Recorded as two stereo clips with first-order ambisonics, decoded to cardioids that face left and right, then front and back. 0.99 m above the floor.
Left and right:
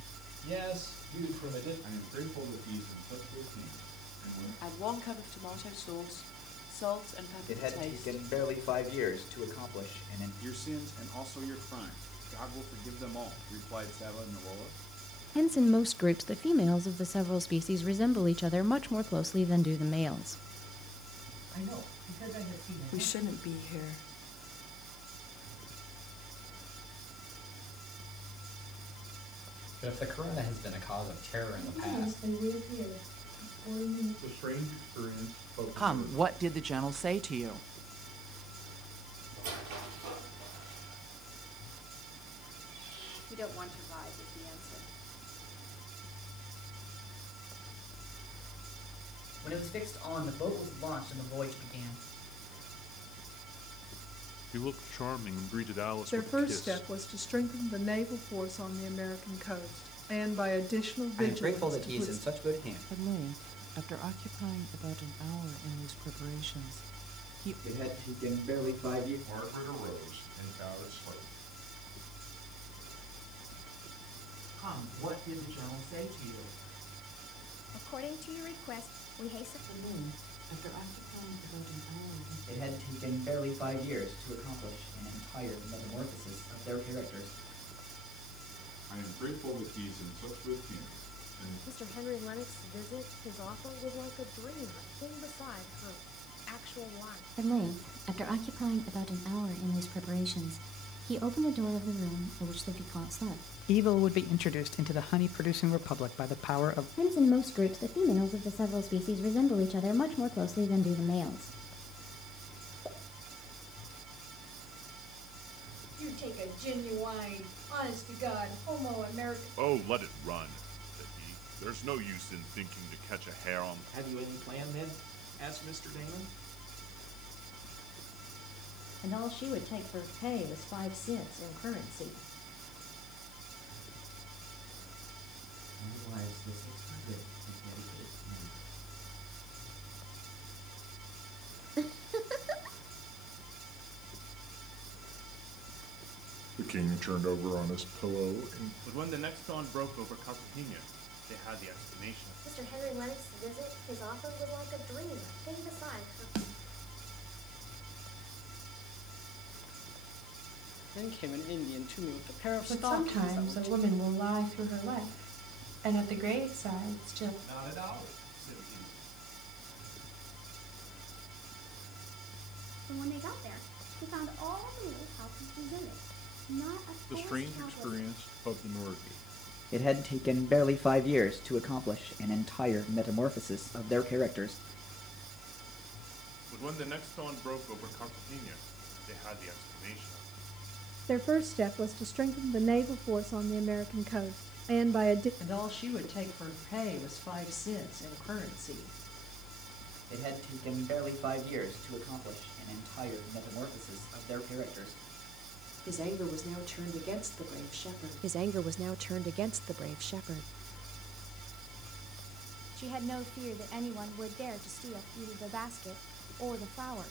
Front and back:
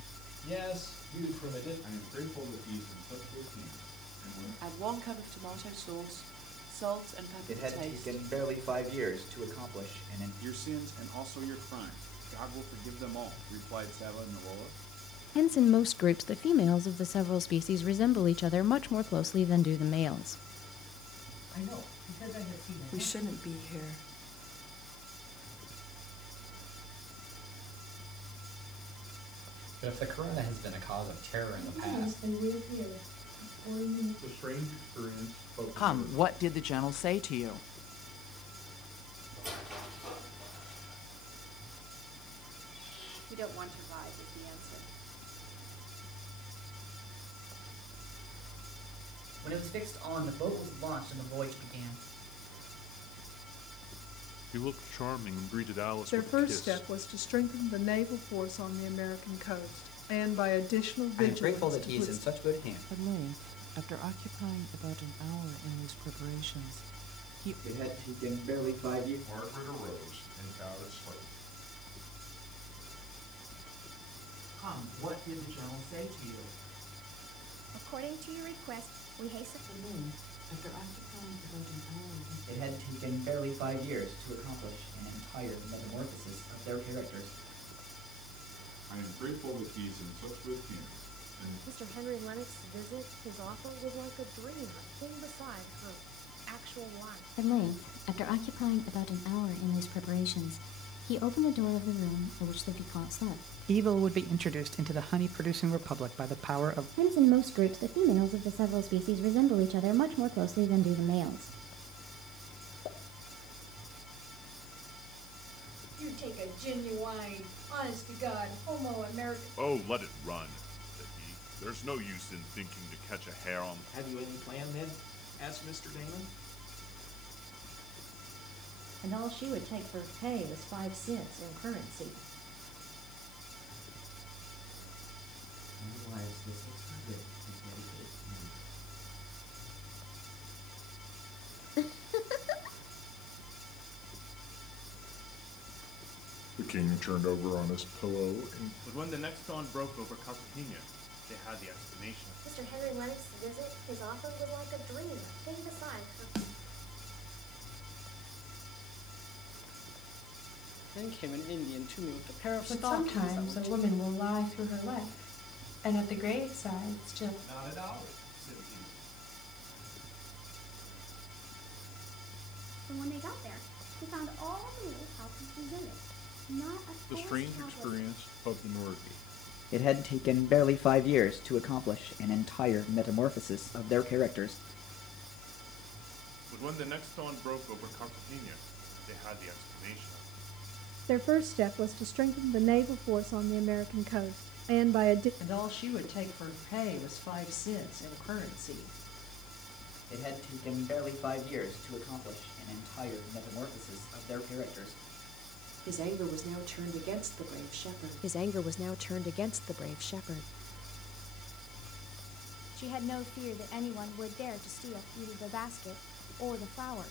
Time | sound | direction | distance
0.4 | a man speaking | 85° right | 9.5 m
1.8 | a man speaking | 90° right | 6 m
4.6 | a woman speaking | 135° left | 1.7 m
7.5 | a man speaking | 120° left | 2.5 m
10.4 | a man speaking | 170° right | 2 m
15.3 | a woman speaking | 5° left | 0.5 m
21.5 | a man speaking | 55° right | 5.5 m
22.9 | a woman speaking | 80° left | 1.2 m
29.8 | a man speaking | 175° left | 5 m
31.6 | a woman speaking | 160° right | 6 m
34.2 | a man speaking | 110° right | 3 m
35.8 | a woman speaking | 25° right | 0.7 m
39.4 | a squeak | 105° right | 8.5 m
43.3 | a woman speaking | 175° left | 2.5 m
49.4 | a man speaking | 150° left | 5.5 m
54.5 | a man speaking | 35° left | 0.7 m
56.1 | a woman speaking | straight ahead | 1.5 m
61.2 | a man speaking | 15° right | 3 m
62.9 | a woman speaking | 145° right | 0.7 m
67.6 | a man speaking | 145° right | 10 m
69.3 | a man speaking | 95° right | 5.5 m
74.6 | a woman speaking | 130° right | 9.5 m
77.7 | a woman speaking | 140° left | 1.4 m
79.7 | a woman speaking | 85° right | 3.5 m
82.5 | a man speaking | 165° right | 5 m
88.9 | a man speaking | 160° right | 8 m
91.7 | a woman speaking | 145° left | 1.4 m
97.4 | a woman speaking | 15° right | 1.3 m
103.7 | a man speaking | 120° left | 0.7 m
107.0 | a woman speaking | 165° left | 0.8 m
112.8 | a pop | 5° left | 2.5 m
116.0 | a woman speaking | 130° right | 4.5 m
119.6 | a man speaking | 80° right | 0.7 m
123.9 | a man speaking | 55° right | 2.5 m
129.0 | a woman speaking | 135° left | 2.0 m
135.8 | a man speaking | 95° right | 6 m
141.8 | a giggle | 15° right | 1.0 m
146.6 | a man speaking | 40° right | 1.6 m
148.8 | a man speaking | 85° right | 1.4 m
152.4 | a woman speaking | 155° right | 3 m
156.3 | a snare drum | 115° right | 1.7 m
160.9 | a man speaking | 50° left | 1.7 m
162.7 | a woman speaking | 60° right | 5 m
167.4 | a man speaking | 110° right | 8 m
172.9 | a woman speaking | 110° right | 1.9 m
177.1 | a man speaking | 15° left | 1.2 m
179.7 | a man speaking | 10° left | 0.7 m
186.5 | a man speaking | 160° right | 1.8 m
191.1 | a woman speaking | 155° right | 0.5 m
195.4 | a woman speaking | 20° left | 2 m
200.1 | a man speaking | 70° right | 4 m
205.9 | a woman speaking | 160° right | 3 m
208.2 | a woman speaking | 55° right | 0.5 m
212.8 | a woman speaking | 25° right | 1.0 m